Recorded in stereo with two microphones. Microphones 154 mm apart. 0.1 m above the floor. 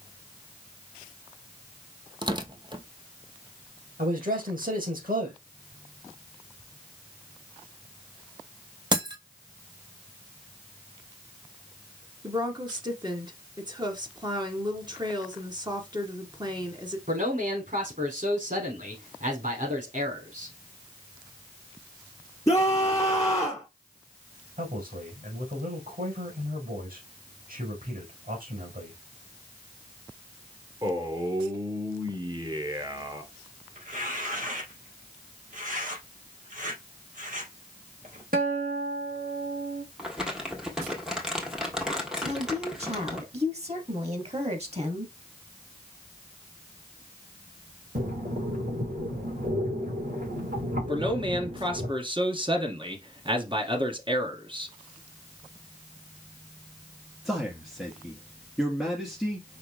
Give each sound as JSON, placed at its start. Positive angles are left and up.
{"t": 2.2, "sound": "tearing paper", "side_deg": -30, "distance_m": 0.9}
{"t": 4.0, "sound": "a man speaking", "side_deg": -65, "distance_m": 3.5}
{"t": 8.9, "sound": "breaking glass", "side_deg": -30, "distance_m": 1.8}
{"t": 12.2, "sound": "a woman speaking", "side_deg": -25, "distance_m": 1.5}
{"t": 17.1, "sound": "a man speaking", "side_deg": -60, "distance_m": 4.0}
{"t": 22.5, "sound": "a scream", "side_deg": 20, "distance_m": 1.5}
{"t": 24.6, "sound": "a man speaking", "side_deg": -65, "distance_m": 4.0}
{"t": 30.8, "sound": "a man speaking", "side_deg": -25, "distance_m": 1.2}
{"t": 33.8, "sound": "tearing paper", "side_deg": -60, "distance_m": 3.0}
{"t": 38.3, "sound": "a guitar", "side_deg": -70, "distance_m": 1.7}
{"t": 40.0, "sound": "crumpling", "side_deg": -5, "distance_m": 1.6}
{"t": 42.2, "sound": "a woman speaking", "side_deg": -45, "distance_m": 2.0}
{"t": 48.0, "sound": "breathing", "side_deg": -75, "distance_m": 4.0}
{"t": 50.9, "sound": "a man speaking", "side_deg": -30, "distance_m": 1.7}
{"t": 57.2, "sound": "a man speaking", "side_deg": -5, "distance_m": 1.4}